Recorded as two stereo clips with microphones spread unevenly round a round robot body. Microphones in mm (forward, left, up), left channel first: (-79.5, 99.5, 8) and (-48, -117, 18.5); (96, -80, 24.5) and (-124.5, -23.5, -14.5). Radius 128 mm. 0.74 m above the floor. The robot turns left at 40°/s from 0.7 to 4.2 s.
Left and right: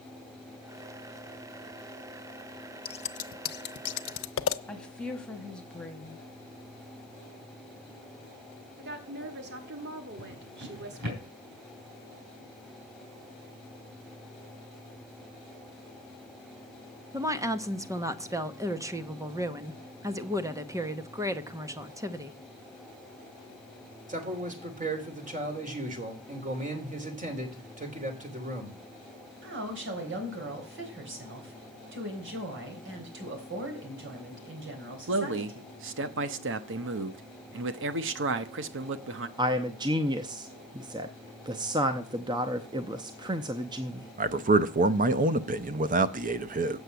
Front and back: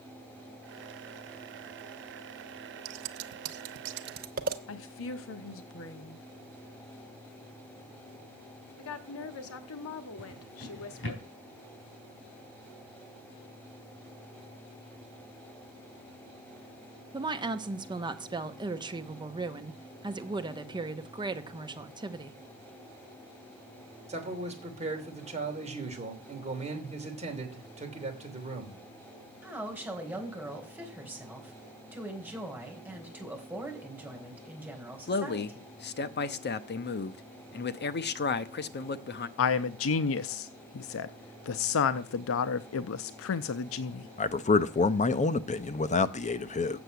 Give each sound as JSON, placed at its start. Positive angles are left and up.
{"t": 2.9, "sound": "scissors", "azimuth_deg": 165, "distance_m": 0.6}
{"t": 4.7, "sound": "a woman speaking", "azimuth_deg": 15, "distance_m": 1.1}
{"t": 8.8, "sound": "a woman speaking", "azimuth_deg": -35, "distance_m": 1.3}
{"t": 10.2, "sound": "a drawer", "azimuth_deg": -50, "distance_m": 3.5}
{"t": 17.1, "sound": "a woman speaking", "azimuth_deg": -155, "distance_m": 0.9}
{"t": 24.1, "sound": "a man speaking", "azimuth_deg": -135, "distance_m": 3.0}
{"t": 29.4, "sound": "a woman speaking", "azimuth_deg": -115, "distance_m": 4.0}
{"t": 35.1, "sound": "a man speaking", "azimuth_deg": -60, "distance_m": 0.8}
{"t": 39.4, "sound": "a man speaking", "azimuth_deg": -15, "distance_m": 0.5}
{"t": 44.2, "sound": "a man speaking", "azimuth_deg": -65, "distance_m": 0.6}